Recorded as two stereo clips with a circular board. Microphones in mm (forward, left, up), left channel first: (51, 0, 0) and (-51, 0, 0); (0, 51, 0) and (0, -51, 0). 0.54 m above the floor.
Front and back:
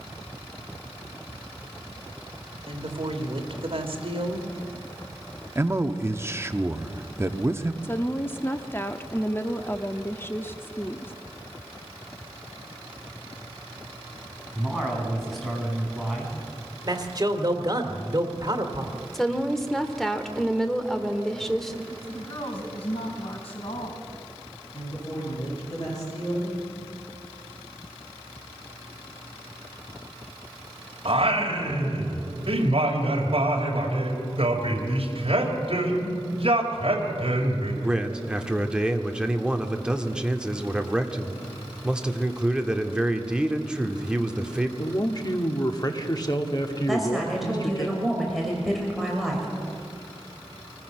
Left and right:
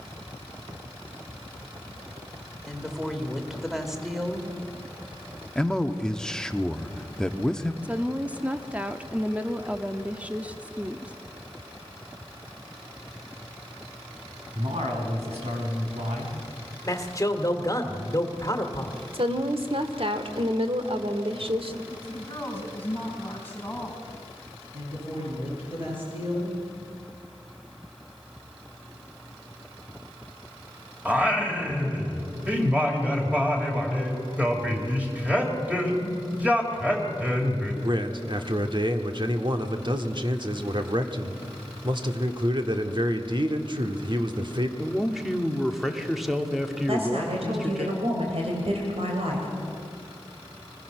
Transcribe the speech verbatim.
And before you went to the Bastille? Emo is sure that with him... Suddenly snuffed out in the middle of ambitious schemes. Mara was the startling reply. Master Joe, no gun, no powder pump. Suddenly snuffed out in the middle of ambitious... The girls, it was not Marx at all. And before you went to the Bastille? In meiner Wahrheit, da bin ich Captain, ja Captain. Grant, after a day in which any one of a dozen chances would have wrecked him, must have concluded that in very deed and truth he was the faithful. Won't you refresh yourself after your... Last night I told you that a woman had embittered my life.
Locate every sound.
2.7 s a woman speaking: 175° right, 2 m
5.5 s a man speaking: 165° left, 0.8 m
7.8 s a woman speaking: 30° right, 0.9 m
14.6 s a man speaking: 90° right, 5 m
16.9 s a man speaking: 140° left, 1.6 m
19.1 s a woman speaking: 85° right, 1.5 m
21.9 s a woman speaking: 15° left, 4 m
24.7 s a woman speaking: 55° right, 9.5 m
31.1 s singing: 165° right, 2.5 m
37.8 s a man speaking: 100° right, 1.4 m
44.8 s a man speaking: 5° right, 1.5 m
46.9 s a woman speaking: 90° right, 3 m